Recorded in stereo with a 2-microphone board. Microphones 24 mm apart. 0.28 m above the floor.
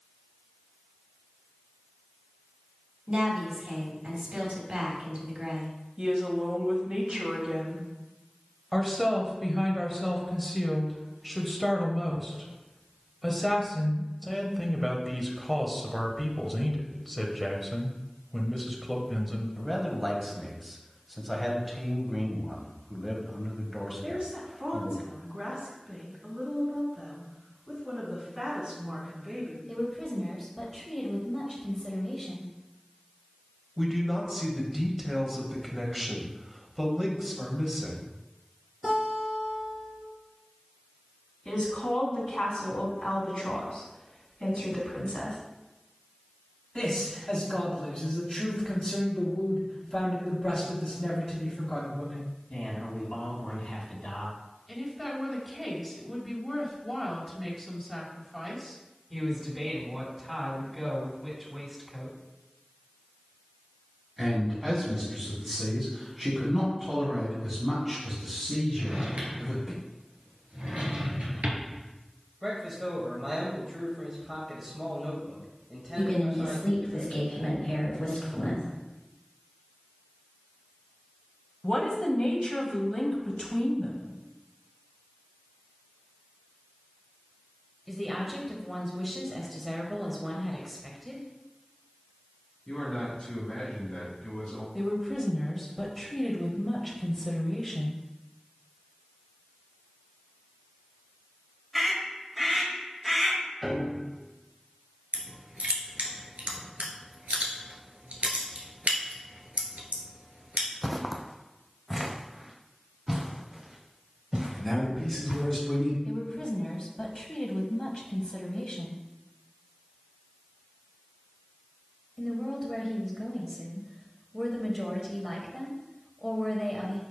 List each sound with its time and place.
3.1 s a woman speaking: 45° right (ahead or behind), 2.5 m
6.0 s a woman speaking: 40° right (ahead or behind), 1.6 m
8.7 s a woman speaking: centre (ahead or behind), 0.9 m
14.2 s a man speaking: centre (ahead or behind), 0.9 m
19.6 s a man speaking: 10° right (ahead or behind), 1.2 m
24.0 s a woman speaking: 45° right (ahead or behind), 2.5 m
29.7 s a woman speaking: 20° left (ahead or behind), 1.1 m
33.8 s a man speaking: 15° right (ahead or behind), 1.2 m
38.8 s a guitar: 30° right (ahead or behind), 3 m
41.5 s a woman speaking: 50° left (ahead or behind), 2.5 m
46.8 s a man speaking: 40° left (ahead or behind), 1.6 m
52.5 s a man speaking: 55° left (ahead or behind), 2 m
54.7 s a woman speaking: 15° left (ahead or behind), 1.7 m
59.1 s a man speaking: 10° right (ahead or behind), 2.5 m
64.2 s a man speaking: 15° right (ahead or behind), 2.5 m
68.7 s a drawer: 75° right (ahead or behind), 2.0 m
72.4 s a man speaking: 25° right (ahead or behind), 1.3 m
76.0 s a woman speaking: 40° left (ahead or behind), 3.5 m
81.6 s a woman speaking: 40° left (ahead or behind), 1.3 m
87.9 s a woman speaking: centre (ahead or behind), 0.9 m
92.7 s a man speaking: 35° left (ahead or behind), 3 m
94.8 s a woman speaking: 15° left (ahead or behind), 1.0 m
101.8 s a scream: 5° left (ahead or behind), 1.7 m
103.6 s a piano: 15° right (ahead or behind), 1.2 m
105.1 s crushing: 65° right (ahead or behind), 1.3 m
110.8 s footsteps: 10° left (ahead or behind), 0.8 m; by 115.5 s 45° right (ahead or behind), 4.5 m
114.5 s a man speaking: centre (ahead or behind), 3 m
116.0 s a woman speaking: 40° left (ahead or behind), 1.2 m
122.2 s a woman speaking: 15° left (ahead or behind), 1.2 m